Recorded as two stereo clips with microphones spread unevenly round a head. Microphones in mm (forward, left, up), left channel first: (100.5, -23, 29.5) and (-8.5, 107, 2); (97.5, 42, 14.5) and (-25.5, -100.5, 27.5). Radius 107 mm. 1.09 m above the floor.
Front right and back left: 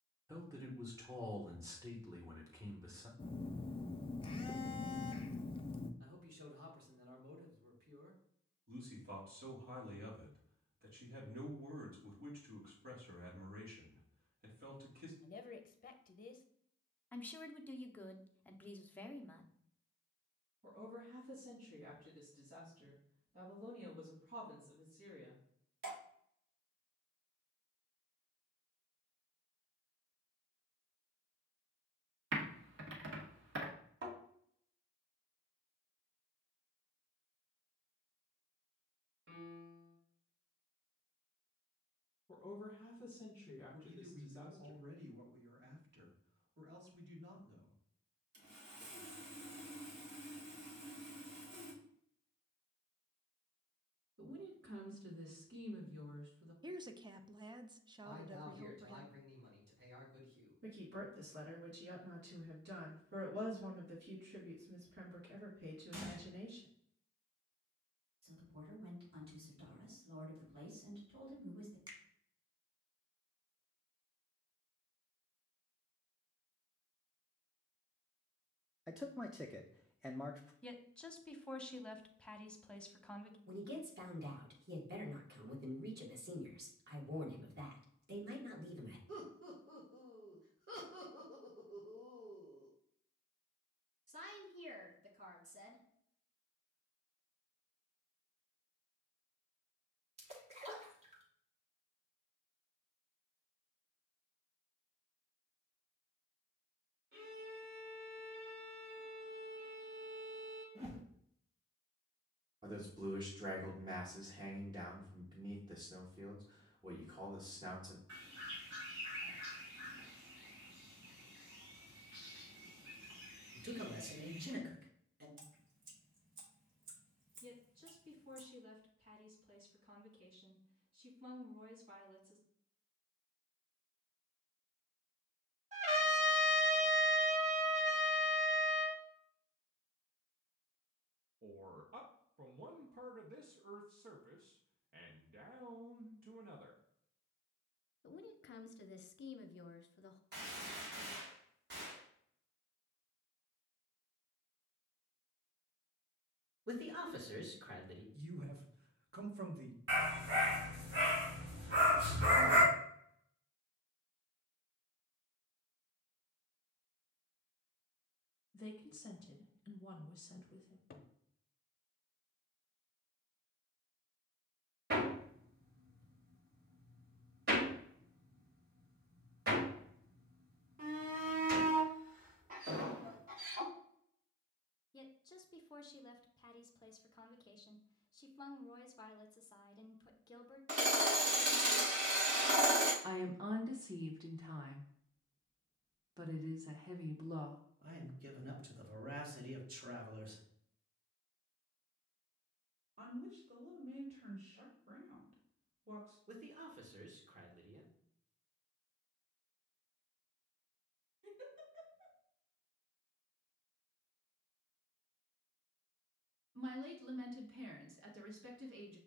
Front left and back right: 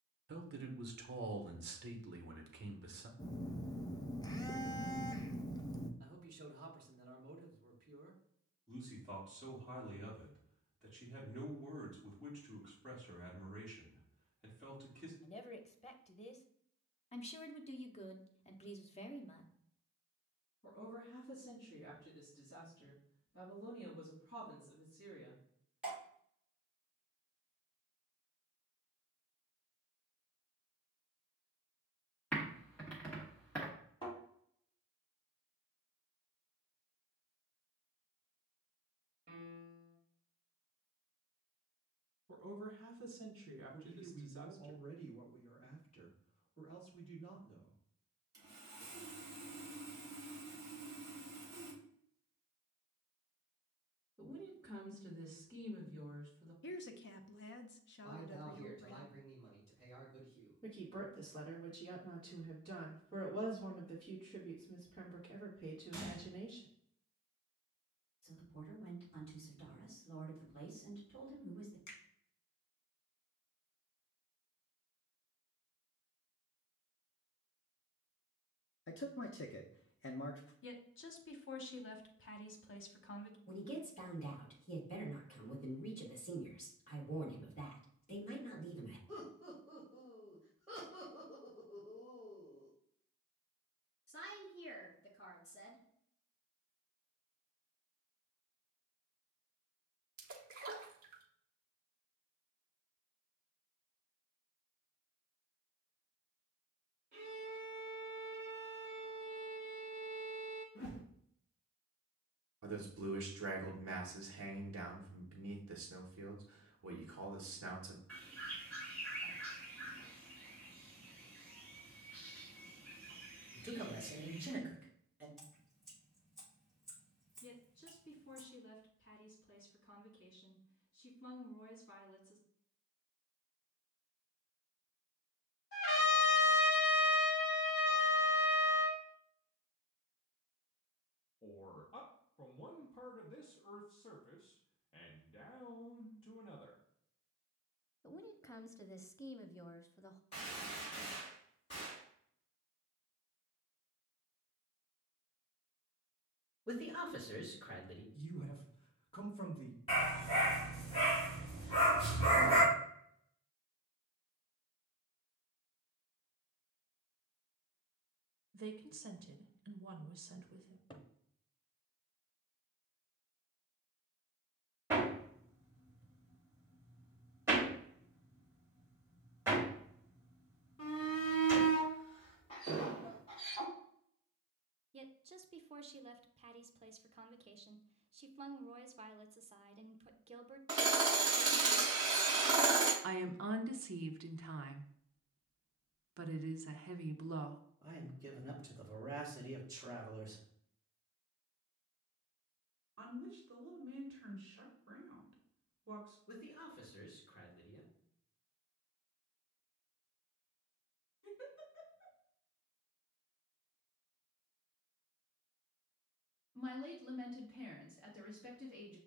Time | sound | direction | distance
0.3 | a man speaking | 160° right | 1.0 m
3.2 | a phone buzzing | straight ahead | 0.6 m
6.0 | a man speaking | 175° left | 1.0 m
8.7 | a man speaking | 135° left | 1.5 m
15.2 | a woman speaking | 10° right | 0.8 m
17.1 | a woman speaking | 35° left | 0.7 m
20.6 | a woman speaking | 95° left | 2 m
25.8 | dripping | 140° left | 1.6 m
32.3 | typing on a keyboard | 135° left | 1.0 m
34.0 | a thud | 120° left | 2 m
39.3 | a piano | 165° left | 1.3 m
42.3 | a woman speaking | 130° right | 1.0 m
43.7 | a man speaking | 115° left | 1.7 m
48.3 | sawing | 155° left | 1.6 m
54.2 | a woman speaking | 150° left | 1.3 m
56.6 | a woman speaking | 70° left | 0.6 m
58.0 | a man speaking | 110° left | 2.5 m
60.6 | a woman speaking | 120° left | 1.5 m
65.9 | a gunshot | 140° left | 2.5 m
68.2 | a woman speaking | 110° left | 3 m
71.9 | a finger snap | 70° left | 1.4 m
78.9 | a man speaking | 45° left | 0.6 m
80.6 | a woman speaking | 35° left | 0.9 m
83.5 | a woman speaking | 105° left | 1.7 m
89.1 | laughter | 145° left | 1.6 m
94.1 | a woman speaking | 90° left | 2.5 m
100.2 | a splash | straight behind | 0.9 m
107.1 | a violin | 170° left | 1.1 m
110.8 | a whoosh | 75° left | 1.3 m
112.6 | a man speaking | 160° right | 0.9 m
118.1 | a bird | 135° left | 2.5 m
123.5 | a man speaking | 145° left | 1.5 m
125.4 | dripping | 135° left | 1.2 m
127.4 | a woman speaking | 95° left | 2 m
135.7 | a trumpet | 85° left | 1.4 m
141.4 | a man speaking | 110° left | 0.7 m
148.0 | a woman speaking | 25° right | 0.7 m
150.3 | a gunshot | 110° left | 1.9 m
156.7 | a man speaking | 140° left | 1.7 m
158.1 | a man speaking | 110° left | 1.2 m
159.9 | a dog barking | 115° left | 2.5 m
168.5 | a woman speaking | 125° right | 0.7 m
170.9 | a cupboard door | 15° right | 0.7 m
174.9 | hammering | 160° left | 1.1 m
180.8 | a shout | 105° left | 1.5 m
182.7 | an explosion | 115° left | 1.8 m
184.9 | a woman speaking | 110° right | 0.6 m
190.7 | hammering | 175° left | 0.7 m
193.0 | a woman speaking | 160° right | 0.6 m
197.8 | a man speaking | 155° left | 1.1 m
203.0 | a woman speaking | 170° right | 1.1 m
206.3 | a man speaking | 90° left | 1.2 m
211.2 | a giggle | 85° left | 1.8 m
216.6 | a woman speaking | 145° left | 1.1 m